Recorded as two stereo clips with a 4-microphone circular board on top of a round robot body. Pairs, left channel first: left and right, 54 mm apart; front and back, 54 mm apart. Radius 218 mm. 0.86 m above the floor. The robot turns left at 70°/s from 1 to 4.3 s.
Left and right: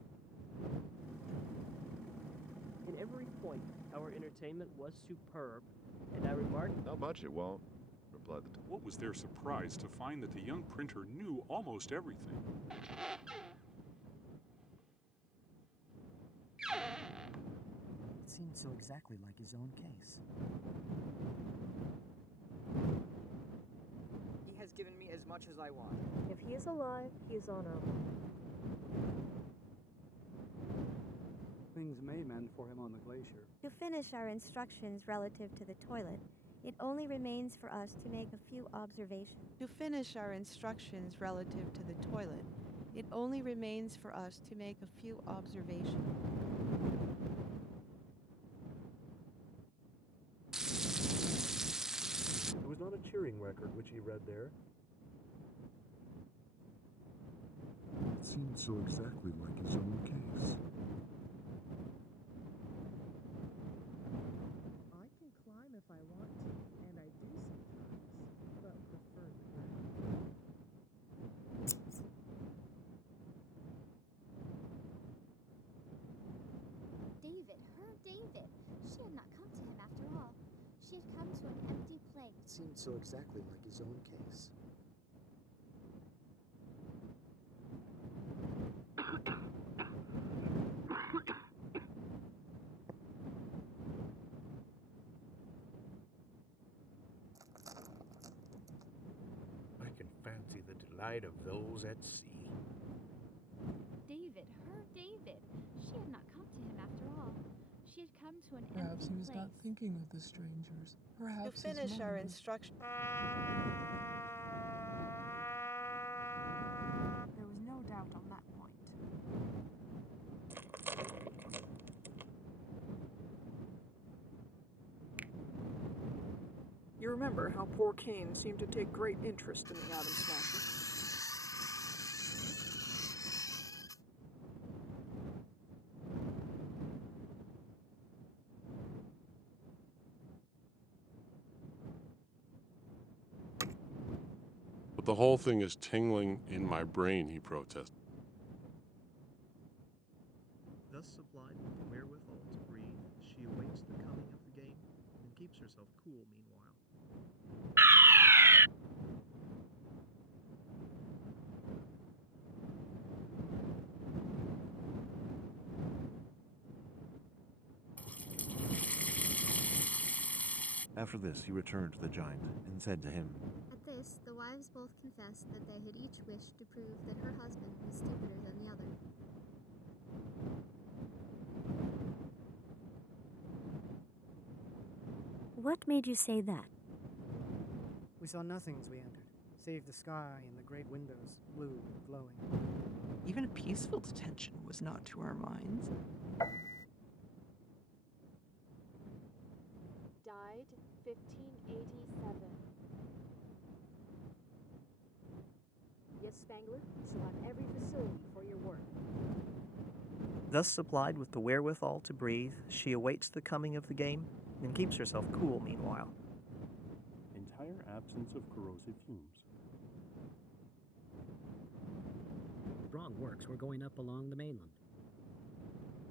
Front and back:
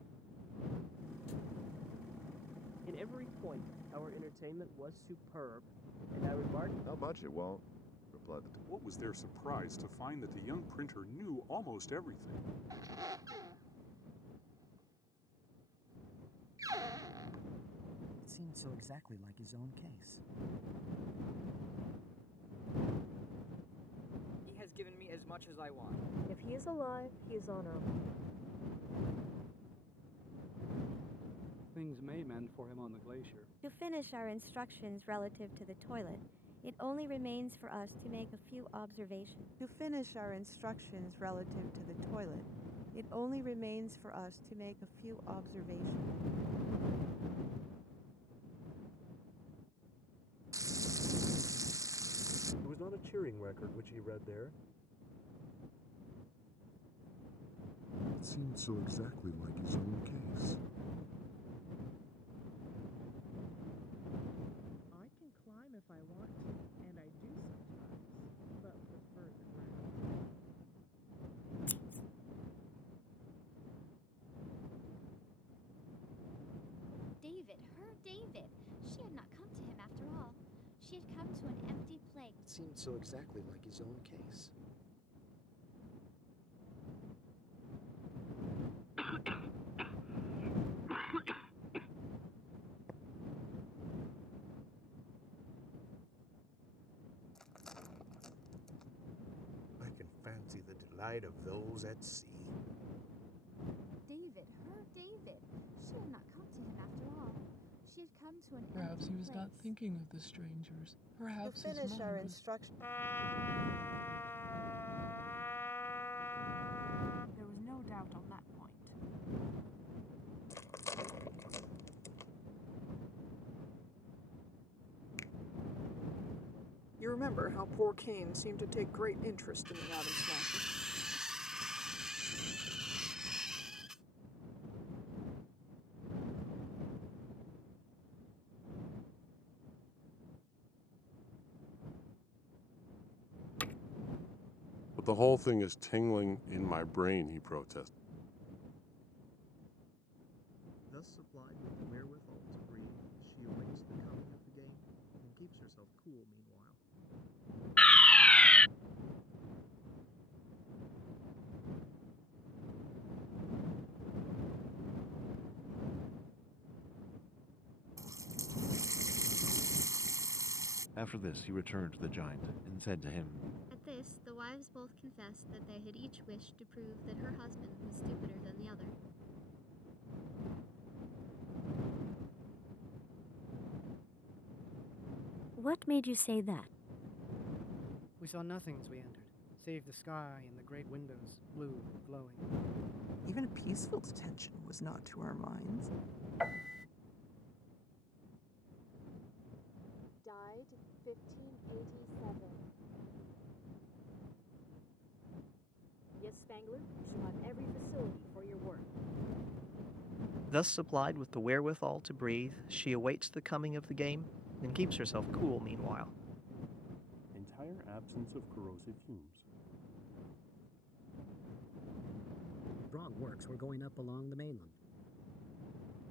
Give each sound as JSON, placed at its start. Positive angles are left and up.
{"t": 2.9, "sound": "a man speaking", "azimuth_deg": -90}
{"t": 6.8, "sound": "a man speaking", "azimuth_deg": -10}
{"t": 8.7, "sound": "a man speaking", "azimuth_deg": -5}
{"t": 12.7, "sound": "a squeak", "azimuth_deg": -165}
{"t": 18.2, "sound": "a man speaking", "azimuth_deg": 135}
{"t": 24.5, "sound": "a man speaking", "azimuth_deg": -50}
{"t": 26.3, "sound": "a woman speaking", "azimuth_deg": 50}
{"t": 31.8, "sound": "a man speaking", "azimuth_deg": 120}
{"t": 33.6, "sound": "a woman speaking", "azimuth_deg": 130}
{"t": 39.6, "sound": "a woman speaking", "azimuth_deg": -175}
{"t": 50.5, "sound": "frying", "azimuth_deg": -170}
{"t": 52.6, "sound": "a man speaking", "azimuth_deg": 45}
{"t": 58.2, "sound": "a man speaking", "azimuth_deg": 45}
{"t": 64.9, "sound": "a woman speaking", "azimuth_deg": 70}
{"t": 71.7, "sound": "scissors", "azimuth_deg": 60}
{"t": 77.2, "sound": "a woman speaking", "azimuth_deg": -80}
{"t": 82.4, "sound": "a man speaking", "azimuth_deg": -100}
{"t": 89.0, "sound": "a cough", "azimuth_deg": -100}
{"t": 92.9, "sound": "tapping", "azimuth_deg": -90}
{"t": 97.3, "sound": "a rattle", "azimuth_deg": -80}
{"t": 99.8, "sound": "a man speaking", "azimuth_deg": 150}
{"t": 104.1, "sound": "a woman speaking", "azimuth_deg": -155}
{"t": 108.7, "sound": "a woman speaking", "azimuth_deg": -105}
{"t": 111.4, "sound": "a woman speaking", "azimuth_deg": 180}
{"t": 112.8, "sound": "a trumpet", "azimuth_deg": 50}
{"t": 117.4, "sound": "a woman speaking", "azimuth_deg": 55}
{"t": 120.5, "sound": "a rattle", "azimuth_deg": -35}
{"t": 125.2, "sound": "a finger snap", "azimuth_deg": -25}
{"t": 127.0, "sound": "a woman speaking", "azimuth_deg": 40}
{"t": 129.7, "sound": "cutlery clinking", "azimuth_deg": 100}
{"t": 143.6, "sound": "hammering", "azimuth_deg": -60}
{"t": 145.0, "sound": "a man speaking", "azimuth_deg": 0}
{"t": 150.9, "sound": "a man speaking", "azimuth_deg": 0}
{"t": 157.8, "sound": "a fire alarm", "azimuth_deg": -65}
{"t": 168.0, "sound": "a running tap", "azimuth_deg": 155}
{"t": 171.0, "sound": "a man speaking", "azimuth_deg": -55}
{"t": 173.7, "sound": "a woman speaking", "azimuth_deg": 105}
{"t": 185.6, "sound": "a woman speaking", "azimuth_deg": 50}
{"t": 188.2, "sound": "a man speaking", "azimuth_deg": 60}
{"t": 193.2, "sound": "a woman speaking", "azimuth_deg": 15}
{"t": 196.4, "sound": "a piano", "azimuth_deg": 100}
{"t": 200.2, "sound": "a woman speaking", "azimuth_deg": -5}
{"t": 206.2, "sound": "a woman speaking", "azimuth_deg": 55}
{"t": 210.5, "sound": "a man speaking", "azimuth_deg": 115}
{"t": 217.3, "sound": "a man speaking", "azimuth_deg": 140}
{"t": 222.9, "sound": "a man speaking", "azimuth_deg": 30}